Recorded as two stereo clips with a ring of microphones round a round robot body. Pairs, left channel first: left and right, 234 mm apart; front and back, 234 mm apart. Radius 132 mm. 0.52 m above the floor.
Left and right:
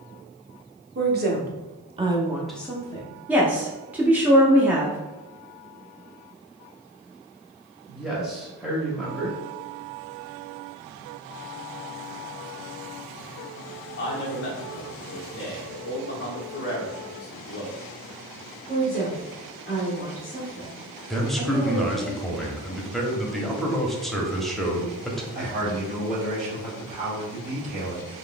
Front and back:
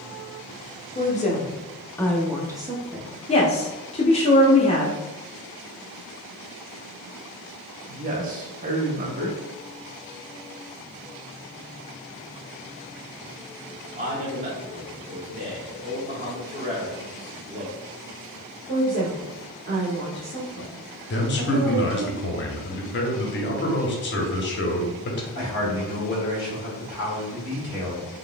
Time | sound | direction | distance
0.9 | a woman speaking | 50° right | 1.1 m
3.3 | a woman speaking | 15° right | 0.7 m
7.9 | a man speaking | 175° right | 0.8 m
14.0 | a man speaking | 125° left | 1.0 m
18.7 | a woman speaking | 135° left | 1.5 m
21.1 | a man speaking | straight ahead | 0.9 m
25.4 | a man speaking | 40° right | 1.7 m